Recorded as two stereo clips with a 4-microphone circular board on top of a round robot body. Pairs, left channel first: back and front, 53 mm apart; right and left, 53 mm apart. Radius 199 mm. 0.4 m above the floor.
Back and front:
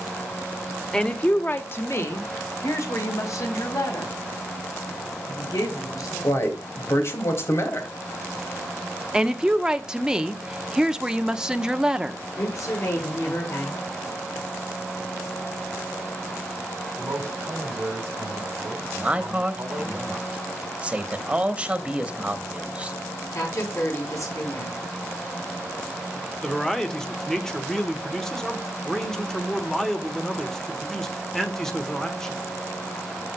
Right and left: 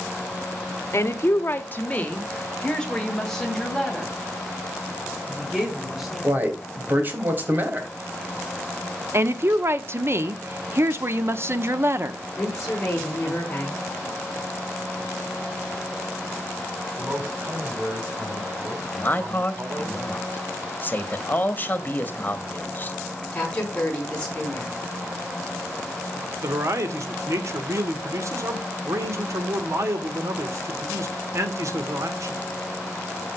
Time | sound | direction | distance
0.9 | a woman speaking | 110° right | 1.5 m
6.2 | a man speaking | 145° left | 3 m
9.1 | a woman speaking | 75° left | 1.2 m
12.3 | a woman speaking | 155° right | 5.5 m
17.0 | a man speaking | 45° left | 4.5 m
18.9 | a man speaking | 60° right | 1.4 m
23.3 | a woman speaking | 160° right | 6.5 m
26.4 | a man speaking | 100° left | 1.9 m